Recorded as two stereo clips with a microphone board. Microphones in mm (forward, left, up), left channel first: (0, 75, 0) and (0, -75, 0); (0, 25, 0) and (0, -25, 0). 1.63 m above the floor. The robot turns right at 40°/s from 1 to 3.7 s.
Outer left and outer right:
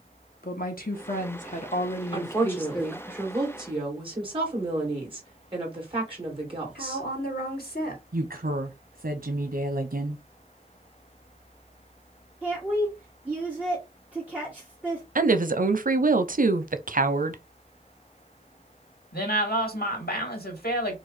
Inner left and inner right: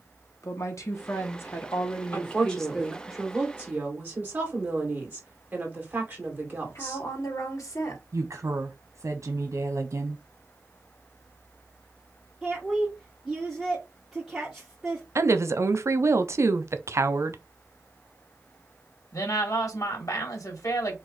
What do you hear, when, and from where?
0.4 s a woman speaking: 105° left, 0.9 m; by 3.1 s 170° right, 0.9 m
2.1 s a woman speaking: 150° left, 2 m; by 7.0 s 145° right, 2 m
6.8 s a woman speaking: 80° left, 2 m
8.1 s a woman speaking: 75° right (ahead or behind), 0.8 m
12.4 s a woman speaking: 10° right (ahead or behind), 1.4 m
15.2 s a woman speaking: 60° right (ahead or behind), 0.6 m
19.1 s a woman speaking: 85° left, 2.5 m